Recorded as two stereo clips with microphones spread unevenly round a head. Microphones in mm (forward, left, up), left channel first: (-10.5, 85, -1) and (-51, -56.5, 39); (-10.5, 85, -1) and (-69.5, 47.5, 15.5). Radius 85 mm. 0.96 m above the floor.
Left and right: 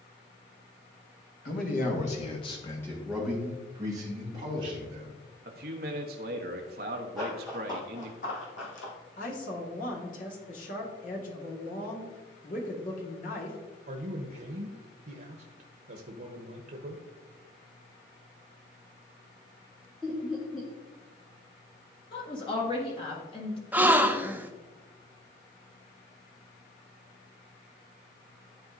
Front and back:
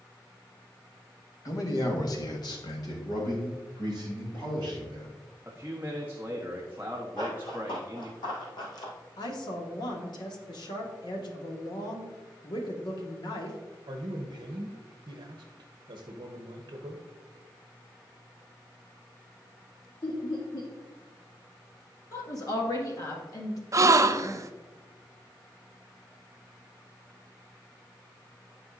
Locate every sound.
1.4 s a man speaking: 60° left, 1.8 m; by 5.1 s 45° right, 3 m
5.5 s a man speaking: 65° right, 1.0 m
7.2 s running footsteps: 20° right, 2 m; by 8.9 s 55° left, 2 m
9.2 s a woman speaking: 35° left, 1.7 m
13.9 s a man speaking: 135° right, 0.9 m
20.0 s laughter: 10° right, 1.0 m
22.1 s a woman speaking: 30° left, 1.6 m
23.7 s a gasp: 175° right, 0.5 m